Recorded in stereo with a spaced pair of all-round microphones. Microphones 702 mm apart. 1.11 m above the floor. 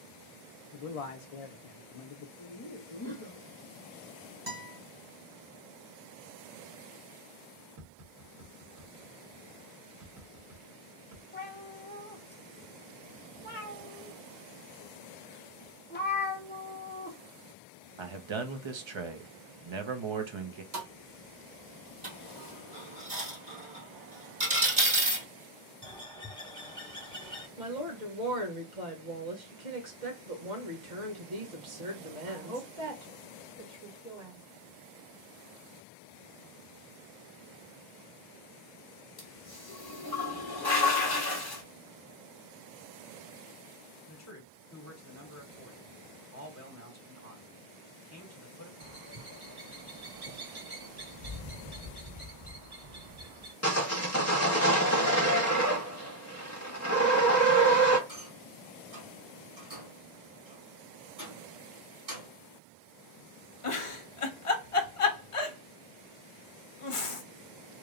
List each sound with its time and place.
0.7 s a man speaking: 55° left (ahead or behind), 0.6 m
2.4 s laughter: 35° left (ahead or behind), 0.7 m
4.5 s a guitar: 20° right (ahead or behind), 1.0 m
7.8 s tapping: 25° right (ahead or behind), 1.0 m
11.3 s a cat meowing: 15° left (ahead or behind), 0.9 m
18.0 s a man speaking: 40° right (ahead or behind), 0.6 m
20.7 s a thud: 50° right (ahead or behind), 1.2 m
22.0 s a dropped coin: 40° right (ahead or behind), 1.8 m
25.8 s a bird: 5° left (ahead or behind), 0.7 m
27.6 s a woman speaking: 75° right (ahead or behind), 1.3 m
32.3 s a woman speaking: 65° right (ahead or behind), 1.7 m
39.2 s a toilet flushing: 30° left (ahead or behind), 0.7 m
44.1 s a man speaking: 20° left (ahead or behind), 1.1 m
48.8 s a bird: 65° right (ahead or behind), 1.4 m
53.6 s sawing: 20° left (ahead or behind), 0.7 m
58.1 s a rattle: 60° right (ahead or behind), 2 m
63.6 s a giggle: 50° left (ahead or behind), 0.7 m